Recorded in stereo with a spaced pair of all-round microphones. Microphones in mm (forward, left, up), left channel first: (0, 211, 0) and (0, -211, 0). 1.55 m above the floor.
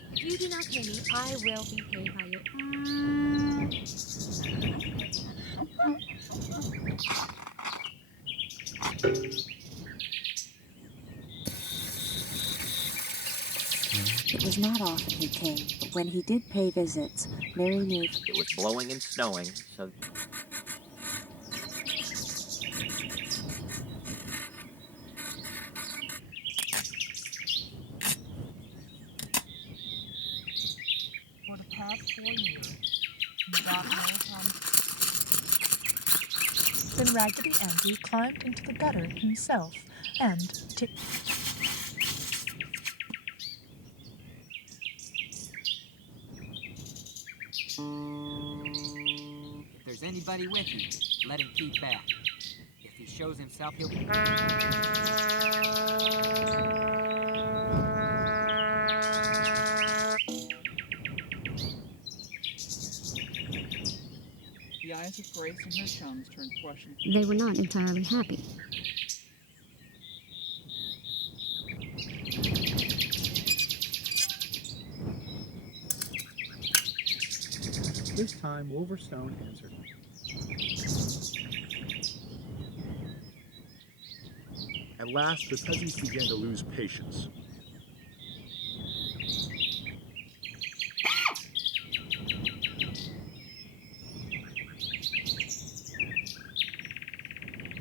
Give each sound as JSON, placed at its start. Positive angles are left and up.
{"t": 0.1, "sound": "a woman speaking", "side_deg": 35}
{"t": 2.5, "sound": "a shout", "side_deg": 35}
{"t": 7.0, "sound": "footsteps", "side_deg": 40}
{"t": 9.0, "sound": "a piano", "side_deg": -25}
{"t": 11.4, "sound": "singing", "side_deg": 25}
{"t": 14.3, "sound": "a woman speaking", "side_deg": 5}
{"t": 18.3, "sound": "a man speaking", "side_deg": -5}
{"t": 20.0, "sound": "writing", "side_deg": 5}
{"t": 26.6, "sound": "tearing paper", "side_deg": 60}
{"t": 31.5, "sound": "a woman speaking", "side_deg": 50}
{"t": 33.5, "sound": "a zipper", "side_deg": 35}
{"t": 37.0, "sound": "a woman speaking", "side_deg": 85}
{"t": 41.0, "sound": "crumpling", "side_deg": -50}
{"t": 47.8, "sound": "a guitar", "side_deg": -5}
{"t": 49.7, "sound": "a man speaking", "side_deg": -50}
{"t": 54.1, "sound": "a trumpet", "side_deg": -25}
{"t": 60.3, "sound": "a snare drum", "side_deg": -10}
{"t": 64.8, "sound": "a woman speaking", "side_deg": 20}
{"t": 67.0, "sound": "a woman speaking", "side_deg": -40}
{"t": 73.5, "sound": "a squeak", "side_deg": -30}
{"t": 75.9, "sound": "a camera shutter", "side_deg": 30}
{"t": 78.2, "sound": "a man speaking", "side_deg": -25}
{"t": 85.0, "sound": "a man speaking", "side_deg": -30}
{"t": 91.0, "sound": "a drill", "side_deg": 5}